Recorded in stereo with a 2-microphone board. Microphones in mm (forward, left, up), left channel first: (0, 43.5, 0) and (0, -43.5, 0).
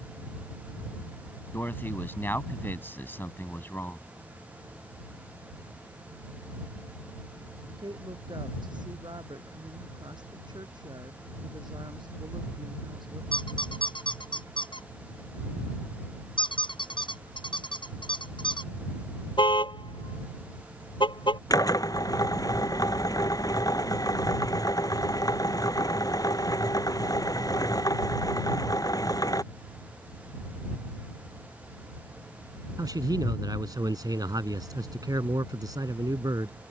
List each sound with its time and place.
1.5 s a man speaking: 25° left (ahead or behind)
7.8 s a woman speaking: 60° right (ahead or behind)
13.3 s a squeak: 75° left (ahead or behind)
19.4 s a car horn: 70° left (ahead or behind)
21.5 s a drill: 45° left (ahead or behind)
32.8 s a man speaking: 50° right (ahead or behind)